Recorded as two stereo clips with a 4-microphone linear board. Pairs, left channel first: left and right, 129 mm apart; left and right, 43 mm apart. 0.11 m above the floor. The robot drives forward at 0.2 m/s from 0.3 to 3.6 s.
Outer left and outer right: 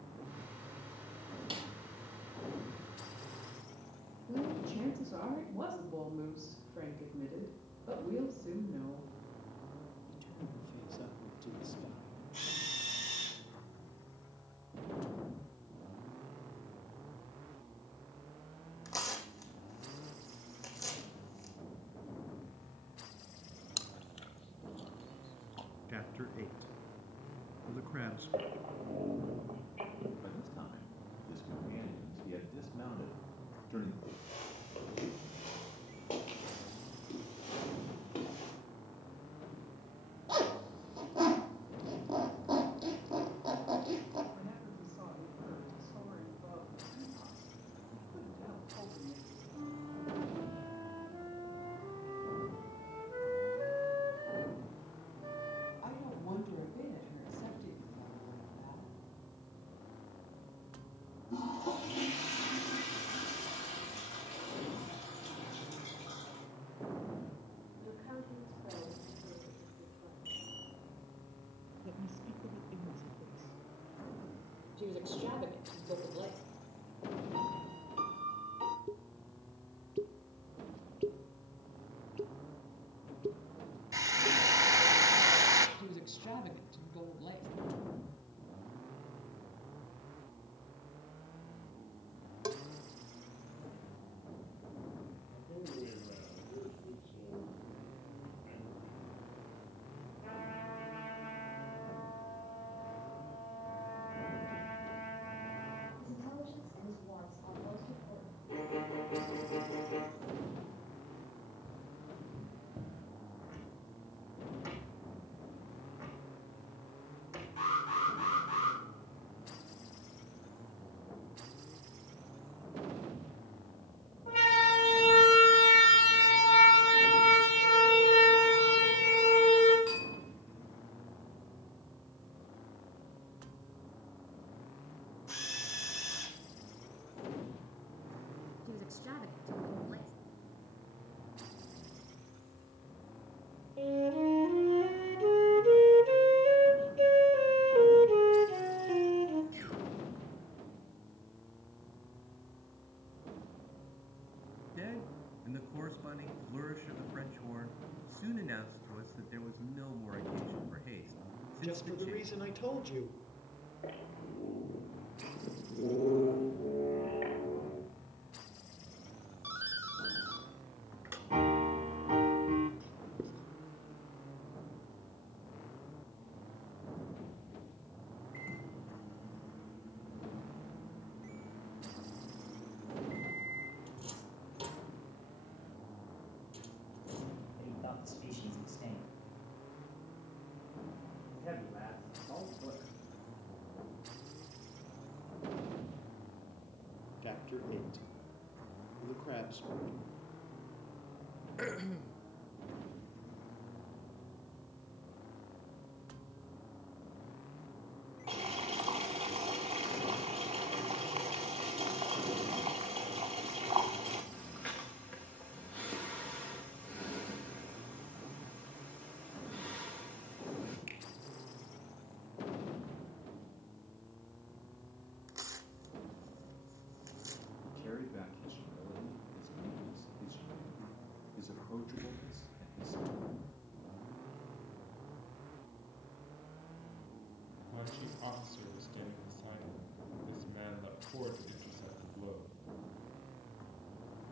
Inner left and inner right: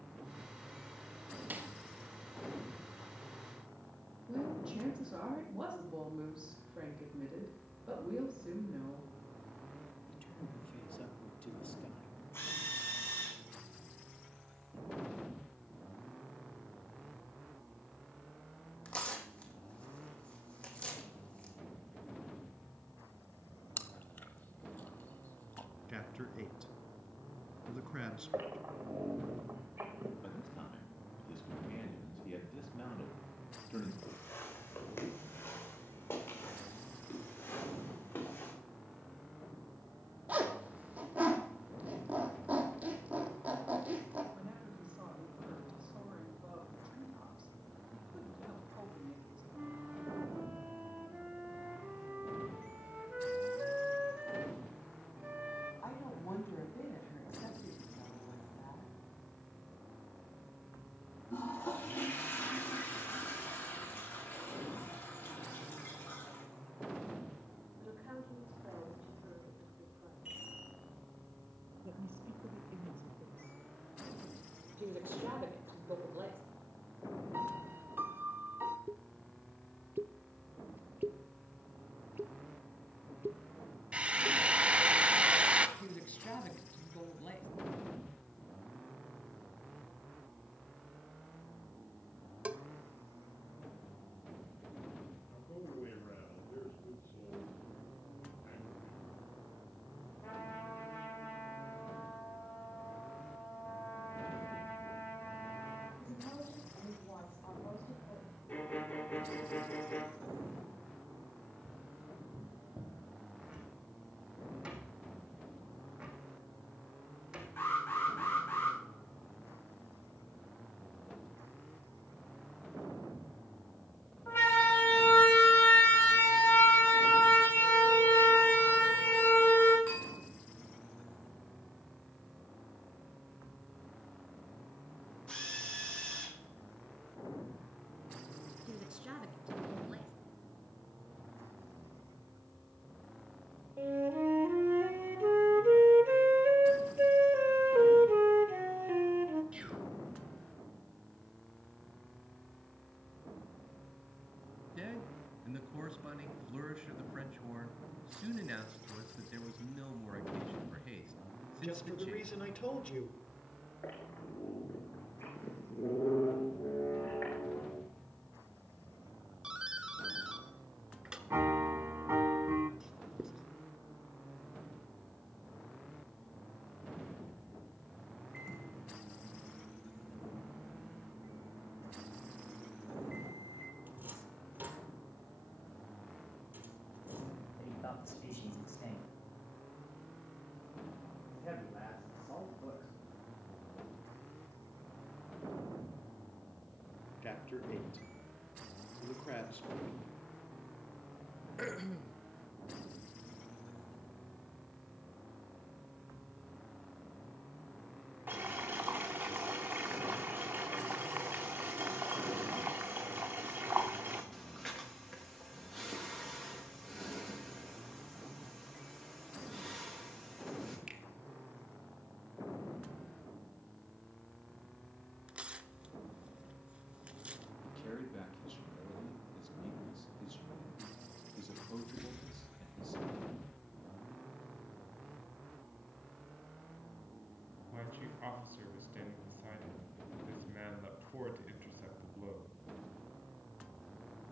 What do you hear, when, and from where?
1.5 s a snare drum: 45° right (ahead or behind), 2 m
4.3 s a woman speaking: 15° right (ahead or behind), 4.5 m
10.1 s a man speaking: 35° left (ahead or behind), 3 m
12.3 s a drill: 80° left, 8.5 m
18.9 s tearing paper: 25° left (ahead or behind), 2.5 m
23.8 s chewing: 55° left (ahead or behind), 1.0 m
25.9 s a man speaking: 15° right (ahead or behind), 1.2 m
28.3 s a squeak: 70° right (ahead or behind), 1.9 m
30.2 s a man speaking: 25° left (ahead or behind), 2.5 m
34.0 s footsteps: 85° left, 6.5 m; by 38.5 s 65° left (ahead or behind), 7.5 m
40.3 s a zipper: 35° right (ahead or behind), 3 m
44.3 s a woman speaking: 20° right (ahead or behind), 5 m
49.5 s a flute: 35° right (ahead or behind), 4 m
55.8 s a woman speaking: 75° left (ahead or behind), 4 m
61.3 s a toilet flushing: 65° left (ahead or behind), 8.5 m
67.8 s a woman speaking: 45° right (ahead or behind), 5.5 m
70.2 s a chime: 20° right (ahead or behind), 7.5 m
71.8 s a woman speaking: 60° right (ahead or behind), 2.5 m
74.8 s a woman speaking: 55° right (ahead or behind), 2.5 m
77.3 s a piano: 65° right (ahead or behind), 1.0 m
78.9 s a pop: 55° right (ahead or behind), 0.8 m
83.9 s a drill: 30° right (ahead or behind), 0.8 m
85.8 s a woman speaking: 40° left (ahead or behind), 2.0 m
92.5 s a bell: 30° right (ahead or behind), 0.5 m
95.3 s a man speaking: 80° left, 9 m
100.2 s a trumpet: 70° left (ahead or behind), 5.5 m
106.0 s a woman speaking: 85° left, 9.5 m
108.5 s a violin: 45° left (ahead or behind), 1.9 m
111.7 s tapping: 30° right (ahead or behind), 4 m
113.4 s a cupboard door: 20° right (ahead or behind), 4 m
117.6 s an alarm: 65° left (ahead or behind), 8.5 m
124.3 s a siren: 80° left, 8 m; by 129.8 s 75° left (ahead or behind), 10.5 m
129.9 s a bell: 65° left (ahead or behind), 7.5 m
135.3 s a drill: 20° left (ahead or behind), 3 m
138.7 s a woman speaking: 20° right (ahead or behind), 1.4 m
143.8 s a flute: 55° right (ahead or behind), 1.4 m
149.5 s whispering: 25° right (ahead or behind), 1.3 m
154.8 s a man speaking: 20° right (ahead or behind), 1.2 m
161.6 s a man speaking: 30° left (ahead or behind), 1.9 m
163.8 s a squeak: 75° left (ahead or behind), 4 m
169.4 s a doorbell: 20° right (ahead or behind), 1.6 m
171.3 s a piano: 70° right (ahead or behind), 1.0 m
172.8 s writing: 10° right (ahead or behind), 1.4 m
178.3 s a microwave: 15° right (ahead or behind), 6.5 m
183.9 s a cupboard door: 50° right (ahead or behind), 2.5 m
187.6 s a man speaking: 75° left (ahead or behind), 7.5 m
191.3 s a man speaking: 15° left (ahead or behind), 4 m
197.2 s a man speaking: 45° left (ahead or behind), 1.8 m
201.6 s throat clearing: centre (ahead or behind), 0.6 m
208.3 s boiling: 50° right (ahead or behind), 2 m
214.3 s breathing: 10° left (ahead or behind), 5 m
220.9 s a finger snap: 15° right (ahead or behind), 2 m
225.3 s tearing paper: 25° right (ahead or behind), 0.7 m
227.6 s a man speaking: 20° left (ahead or behind), 3 m
232.0 s an explosion: 15° right (ahead or behind), 1.0 m
237.7 s a man speaking: 45° right (ahead or behind), 2.5 m